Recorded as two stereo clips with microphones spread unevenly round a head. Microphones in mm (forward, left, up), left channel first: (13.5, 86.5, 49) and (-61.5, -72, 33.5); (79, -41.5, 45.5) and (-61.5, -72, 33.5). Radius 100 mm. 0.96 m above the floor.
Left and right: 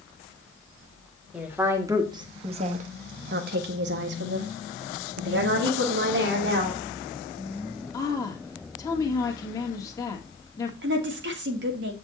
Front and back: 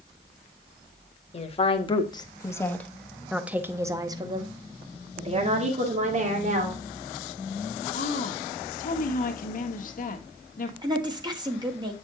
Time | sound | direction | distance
1.3 | a woman speaking | 35° right | 1.7 m
7.9 | a woman speaking | 10° right | 1.8 m
10.8 | a woman speaking | 110° right | 2.5 m